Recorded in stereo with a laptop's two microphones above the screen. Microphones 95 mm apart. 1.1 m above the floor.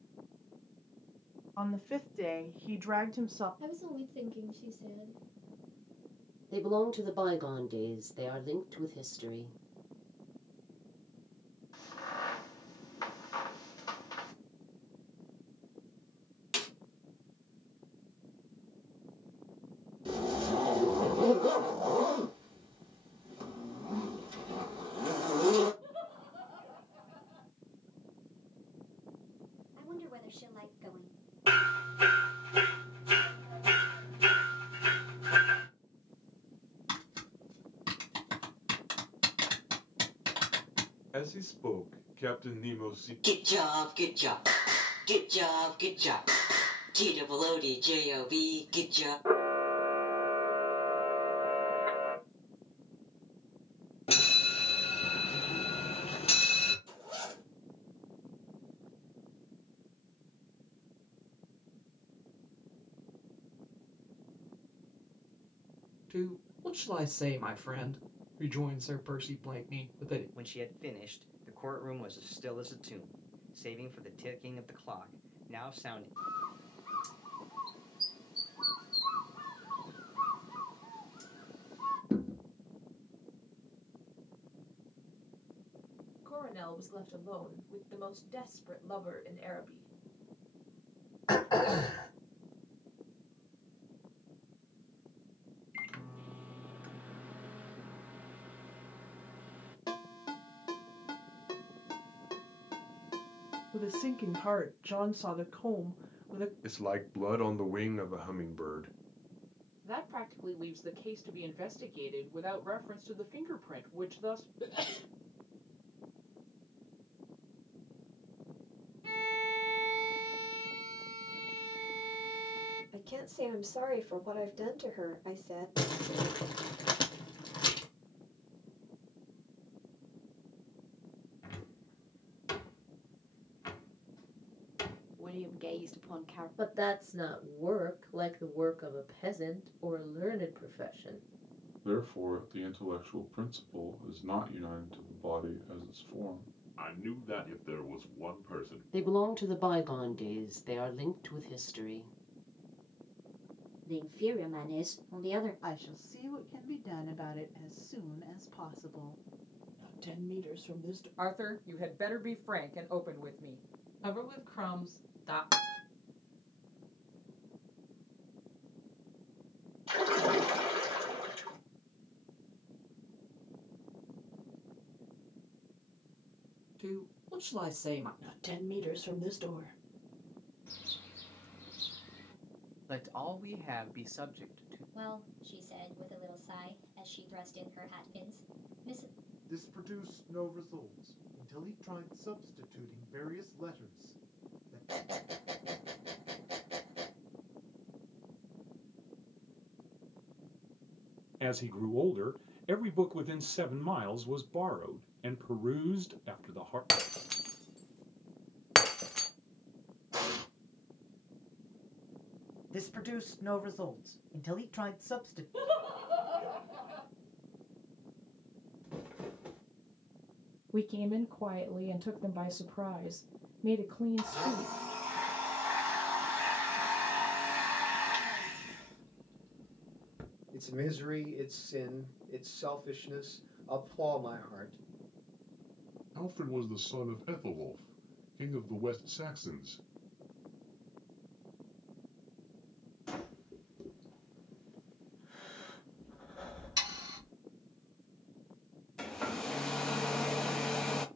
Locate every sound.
1.6 s a woman speaking: 15° left (ahead or behind), 1.2 m; by 3.5 s 55° right (ahead or behind), 0.8 m
3.6 s a woman speaking: 85° right, 1.3 m
6.5 s a woman speaking: 40° right (ahead or behind), 1.1 m
11.7 s a crack: 40° left (ahead or behind), 0.6 m
16.5 s a snare drum: 5° right (ahead or behind), 1.1 m
20.1 s a zipper: 60° right (ahead or behind), 1.7 m
25.8 s laughter: 70° right (ahead or behind), 1.6 m
29.8 s a woman speaking: 45° right (ahead or behind), 1.6 m
31.5 s hammering: 75° right (ahead or behind), 1.6 m
36.9 s tapping: 55° right (ahead or behind), 1.8 m
41.1 s a man speaking: 25° left (ahead or behind), 0.9 m
43.2 s singing: 55° right (ahead or behind), 1.4 m
49.2 s a camera shutter: 35° right (ahead or behind), 0.8 m
54.1 s a bell: 80° left, 0.5 m
56.9 s a zipper: 60° right (ahead or behind), 1.2 m
66.1 s a woman speaking: 10° right (ahead or behind), 1.0 m
70.3 s a man speaking: 10° right (ahead or behind), 0.9 m
76.2 s a bird: 40° left (ahead or behind), 0.8 m
82.1 s a thud: 10° right (ahead or behind), 0.8 m
86.2 s a woman speaking: 15° left (ahead or behind), 0.9 m
91.3 s throat clearing: 45° left (ahead or behind), 1.2 m
95.7 s a microwave: 15° right (ahead or behind), 0.6 m
99.9 s a ringtone: 40° left (ahead or behind), 0.6 m
103.7 s a woman speaking: 15° right (ahead or behind), 0.6 m
106.6 s a man speaking: 5° right (ahead or behind), 0.6 m
109.8 s a woman speaking: 30° right (ahead or behind), 1.1 m
114.6 s a sneeze: 50° left (ahead or behind), 0.6 m
119.0 s a violin: 80° right, 1.1 m
122.9 s a woman speaking: 70° right (ahead or behind), 1.9 m
125.8 s crumpling: 50° left (ahead or behind), 0.8 m
131.4 s a cupboard door: 35° left (ahead or behind), 0.7 m
135.2 s a woman speaking: 10° right (ahead or behind), 1.0 m
136.6 s a woman speaking: 30° right (ahead or behind), 1.0 m
141.8 s a man speaking: 85° right, 1.4 m
146.8 s a man speaking: 20° left (ahead or behind), 0.7 m
148.9 s a woman speaking: 15° left (ahead or behind), 1.2 m
153.9 s a woman speaking: 45° right (ahead or behind), 1.2 m
155.6 s a woman speaking: 35° left (ahead or behind), 0.6 m
159.8 s a woman speaking: 60° right (ahead or behind), 1.4 m
161.2 s a woman speaking: 30° right (ahead or behind), 0.8 m
164.0 s a woman speaking: 45° left (ahead or behind), 1.0 m
165.5 s a guitar: 50° right (ahead or behind), 1.1 m
169.9 s a splash: 75° right (ahead or behind), 1.8 m
176.8 s a woman speaking: 75° right (ahead or behind), 1.4 m
178.2 s a woman speaking: 70° right (ahead or behind), 1.7 m
180.7 s a bird: 20° left (ahead or behind), 0.9 m
182.9 s a man speaking: 25° right (ahead or behind), 0.7 m
184.9 s a woman speaking: 80° right, 2 m
189.5 s a man speaking: 40° right (ahead or behind), 1.2 m
194.9 s a squeak: 80° right, 1.1 m
201.4 s a man speaking: 75° right (ahead or behind), 0.7 m
206.9 s breaking glass: centre (ahead or behind), 0.5 m
210.1 s an explosion: 40° right (ahead or behind), 1.2 m
212.7 s a man speaking: 20° left (ahead or behind), 1.1 m
215.5 s laughter: 65° right (ahead or behind), 1.5 m
218.8 s crumpling: 15° right (ahead or behind), 0.8 m
220.7 s a woman speaking: 55° right (ahead or behind), 0.8 m
224.2 s a blender: 25° right (ahead or behind), 0.9 m
230.5 s a man speaking: 55° right (ahead or behind), 1.8 m
236.2 s a man speaking: 50° right (ahead or behind), 0.8 m
243.1 s breathing: 5° left (ahead or behind), 0.7 m
246.8 s sawing: 45° right (ahead or behind), 2 m
249.0 s a hair dryer: 5° left (ahead or behind), 0.5 m